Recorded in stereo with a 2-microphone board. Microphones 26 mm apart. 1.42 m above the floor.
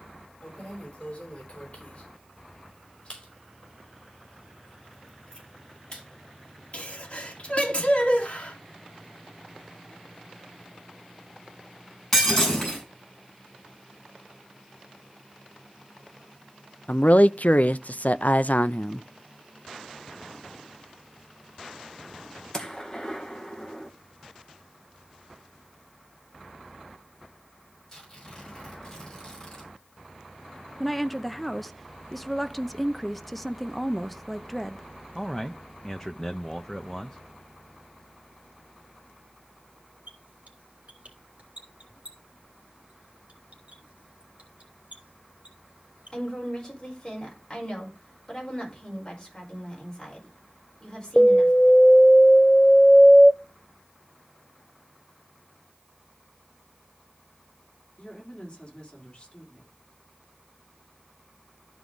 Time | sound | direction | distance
0.4 | keys jangling | 55° left (ahead or behind) | 3 m
6.7 | a sneeze | 45° left (ahead or behind) | 2.5 m
12.1 | breaking glass | 15° left (ahead or behind) | 7 m
16.9 | a man speaking | 70° left (ahead or behind) | 0.5 m
22.5 | a gunshot | 20° left (ahead or behind) | 1.9 m
27.9 | tearing paper | 25° left (ahead or behind) | 6 m
30.8 | a woman speaking | 5° left (ahead or behind) | 0.5 m
35.1 | a man speaking | 10° left (ahead or behind) | 0.6 m
40.1 | a squeak | 55° right (ahead or behind) | 3 m
46.1 | a woman speaking | 25° left (ahead or behind) | 5 m
51.2 | an alarm | 15° left (ahead or behind) | 0.6 m
58.0 | a woman speaking | 40° left (ahead or behind) | 3.5 m